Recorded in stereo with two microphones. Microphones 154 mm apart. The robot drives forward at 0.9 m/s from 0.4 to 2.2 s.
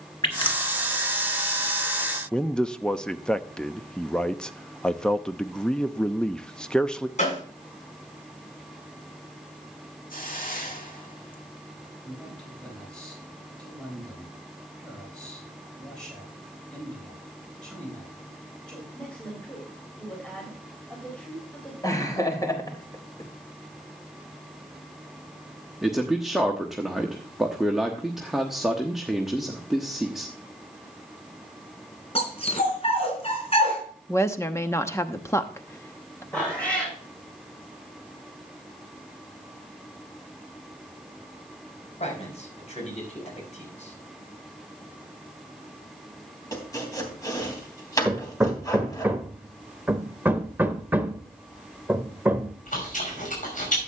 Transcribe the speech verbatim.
When this was effected, he writes, I felt a degree of relief, scarcely... It's a bit sharper tonight, but we're likely to have sudden changes this season. Wesner may not have the pluck. Fragments attributed to Epictetus.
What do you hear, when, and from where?
0.2 s dripping: 35° left (ahead or behind), 1.5 m
2.3 s a man speaking: 5° left (ahead or behind), 0.6 m
7.2 s a gunshot: 50° left (ahead or behind), 7 m
10.1 s a hiss: 60° left (ahead or behind), 2 m
12.0 s a man speaking: 5° left (ahead or behind), 7.5 m
18.9 s a woman speaking: 10° left (ahead or behind), 4 m
21.8 s laughter: 25° left (ahead or behind), 3.5 m
25.8 s a man speaking: centre (ahead or behind), 1.1 m
32.1 s a dog barking: 40° left (ahead or behind), 3.5 m
34.1 s a woman speaking: 20° left (ahead or behind), 0.9 m
36.3 s a cat meowing: 10° left (ahead or behind), 7.5 m
42.0 s a man speaking: 45° left (ahead or behind), 5 m
46.5 s chopping: 25° left (ahead or behind), 3 m
48.0 s hammering: 10° right (ahead or behind), 0.9 m
52.7 s chewing: 60° left (ahead or behind), 5.5 m